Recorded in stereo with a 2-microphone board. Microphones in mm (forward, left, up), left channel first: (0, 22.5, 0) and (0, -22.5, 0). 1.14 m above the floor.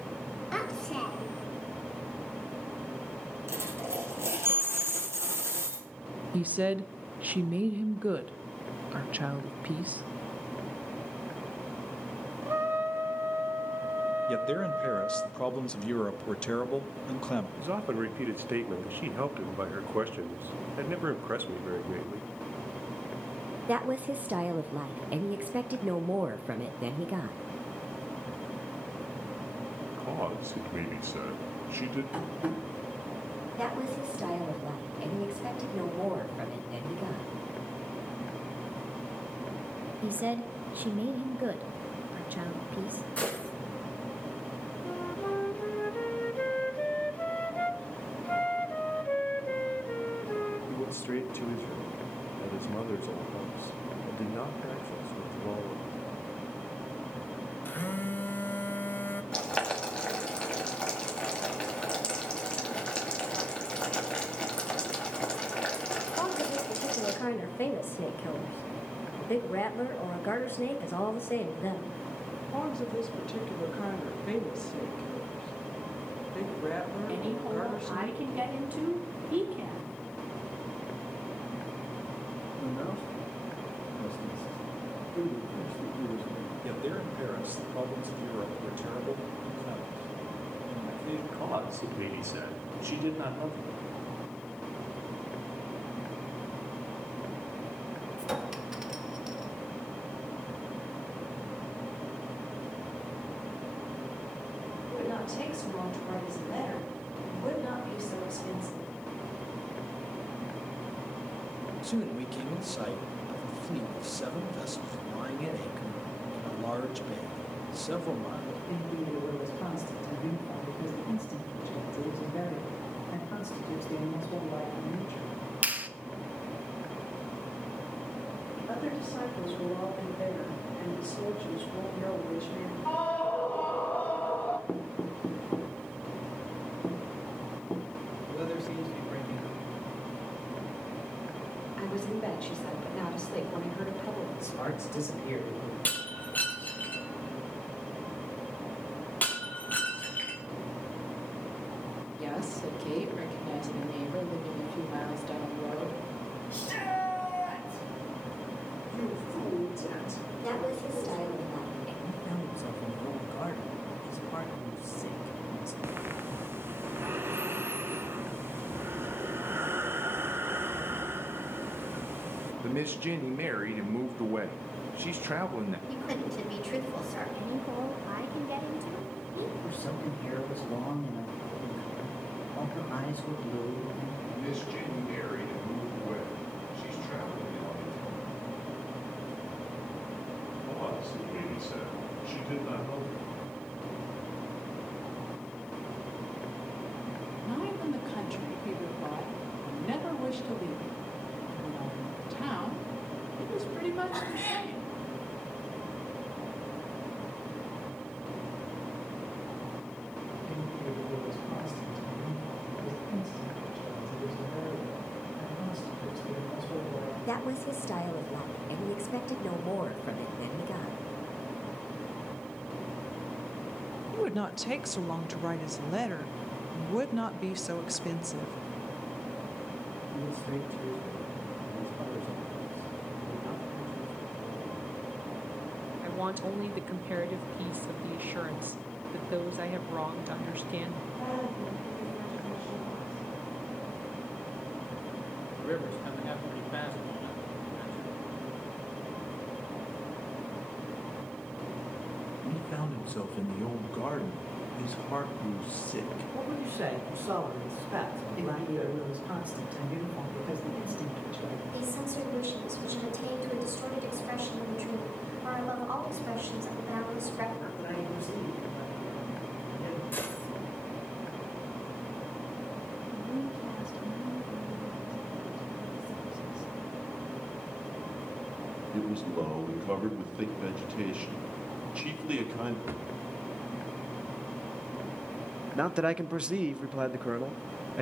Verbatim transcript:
Upset. He said, "She made him good, our child of peace." Yet there in Paris, the problems of Europe were terrible and clamant. His often repeated statement that she helped him by her questions had never impressed me very greatly. That was his style of life, and he expected no more from it than he got. Because, it may be said, she did. That was his style of life, and he expected no more from it than he got. He said, "She made him good, our child of peace." He went straight to his room at his mother's old house and did not breakfast with the ball. Kind are famous snake killers. A big rattler or a garter snake is all the same to them. Hogs of this particular kind are famous snake killers. Big rattler Any or garter snake. I can get into, he can. Enough? Yet there in Paris, the problems of Europe were terrible and clamant. Because, it may be said, she did not love him. Take so long to write his letter, it would not be so expensive. Soon we came in sight of a fleet of seven vessels lying at anchor in a large bay, several miles. Indeed, the word was constant and unified because the instinct projected is invariable and constitutes the animal's whole life and nature. The other disciples will all be there, and the soldiers won't know which man. Seems to be breaking up. I was in bed, she said, but not asleep when I heard a couple of sparks disappear. Yes, said Kate, recognizing a neighbor living a few miles down the road. Shit! You fool, Jet. That was his style of life. He found himself in the old garden. His heart grew sick. Miss Jenny married and moved away. She's traveling now. You couldn't to be truthful, sir. Any hole I can get into? Her sunken hair was long and uncovered, while her eyes were blue. And Miss Jenny married and moved away. She's traveling now. Because, the lady said, she did not know her. Now I'm in the country, he replied. I never wish to leave it. Town, it was pretty much the same. Indeed, the will is constant and unified because the instinct projected is invariable and constitutes the animal's whole life. That was his style of life, and he expected no more from it than he got. It would not take so long to write his letter, and would not be so expensive. He went straight to his room. I want only the comparative peace of the assurance that those I have wronged understand. The river's coming up pretty fast, won't it? He found himself in the old garden. His heart grew sick. What would you say if you saw her in the spats? Indeed, the will is constant and uniform because the instinct which guides. These censored notions which have attained to a distorted expression of the truth are above all expressions of the boundless record. That I receive. It was low and covered with thick vegetation, chiefly a kind of... Not that I can perceive, replied the colonel.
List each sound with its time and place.
0.5 s a child speaking: 15° left (ahead or behind), 1.8 m
3.5 s a dropped coin: 65° right (ahead or behind), 3 m
6.3 s a woman speaking: 35° right (ahead or behind), 0.5 m
12.4 s a trumpet: 70° right (ahead or behind), 1.4 m
14.3 s a man speaking: 25° left (ahead or behind), 0.6 m
17.6 s a man speaking: 50° right (ahead or behind), 0.7 m
23.7 s a woman speaking: 40° right (ahead or behind), 0.7 m
30.0 s a man speaking: 65° right (ahead or behind), 1.3 m
32.1 s tapping: 35° right (ahead or behind), 3 m
33.6 s a woman speaking: 20° right (ahead or behind), 3 m
40.0 s a woman speaking: 40° right (ahead or behind), 0.8 m
43.2 s a gunshot: 30° left (ahead or behind), 3.5 m
44.8 s a flute: 30° left (ahead or behind), 0.5 m
50.7 s a man speaking: 55° left (ahead or behind), 1.0 m
57.6 s a phone buzzing: 50° left (ahead or behind), 0.9 m
59.3 s boiling: 20° left (ahead or behind), 2.5 m
66.2 s a woman speaking: 55° left (ahead or behind), 1.6 m
72.5 s a woman speaking: 15° left (ahead or behind), 1.8 m
77.1 s a woman speaking: 40° right (ahead or behind), 3 m
82.6 s a man speaking: 35° left (ahead or behind), 1.7 m
86.6 s a man speaking: 45° right (ahead or behind), 2.5 m
91.3 s a man speaking: 85° right, 2.5 m
98.2 s a clink: 15° right (ahead or behind), 0.9 m
104.9 s a woman speaking: 25° left (ahead or behind), 9 m
111.8 s a man speaking: centre (ahead or behind), 1.3 m
118.7 s a man speaking: 75° left (ahead or behind), 2.5 m
125.6 s a clap: 40° right (ahead or behind), 0.9 m
128.6 s a woman speaking: 30° left (ahead or behind), 7 m
132.8 s a scream: 35° left (ahead or behind), 1.7 m
134.7 s knocking: 25° left (ahead or behind), 1.1 m
138.3 s a man speaking: 5° right (ahead or behind), 2.5 m
141.8 s a woman speaking: 25° left (ahead or behind), 3.5 m
144.3 s a man speaking: 75° left (ahead or behind), 5 m
145.8 s breaking glass: 40° left (ahead or behind), 2.5 m
152.2 s a woman speaking: centre (ahead or behind), 2.5 m
156.5 s a shout: 45° left (ahead or behind), 7 m
158.9 s a woman speaking: 70° left (ahead or behind), 5.5 m
160.4 s a woman speaking: 15° left (ahead or behind), 8 m
162.0 s a man speaking: 70° left (ahead or behind), 1.5 m
165.8 s breathing: 60° right (ahead or behind), 0.8 m
172.6 s a man speaking: 55° right (ahead or behind), 1.1 m
175.9 s a woman speaking: 5° left (ahead or behind), 5 m
177.3 s a woman speaking: 65° right (ahead or behind), 1.2 m
179.6 s a man speaking: 40° left (ahead or behind), 3 m
184.3 s a man speaking: 25° left (ahead or behind), 9 m
190.6 s a man speaking: 35° left (ahead or behind), 8.5 m
197.4 s a woman speaking: 5° left (ahead or behind), 3.5 m
204.1 s a cat meowing: 50° left (ahead or behind), 1.4 m
210.4 s a man speaking: 20° left (ahead or behind), 6 m
217.3 s a woman speaking: 70° left (ahead or behind), 1.2 m
224.1 s a woman speaking: centre (ahead or behind), 0.6 m
230.1 s a man speaking: 60° right (ahead or behind), 5.5 m
236.0 s a woman speaking: 45° right (ahead or behind), 0.8 m
241.2 s a woman speaking: 35° left (ahead or behind), 6.5 m
245.6 s a man speaking: 40° left (ahead or behind), 2.0 m
252.4 s a man speaking: 35° left (ahead or behind), 1.7 m
256.3 s a man speaking: 60° right (ahead or behind), 3 m
258.4 s a man speaking: 35° right (ahead or behind), 3 m
261.7 s a woman speaking: 65° right (ahead or behind), 5 m
267.6 s a man speaking: 50° left (ahead or behind), 4 m
270.1 s a gunshot: 45° left (ahead or behind), 1.8 m
273.1 s a woman speaking: 20° right (ahead or behind), 1.9 m
278.9 s a man speaking: 25° right (ahead or behind), 2 m
282.9 s a drawer: 60° right (ahead or behind), 0.6 m
285.8 s a man speaking: 25° right (ahead or behind), 0.5 m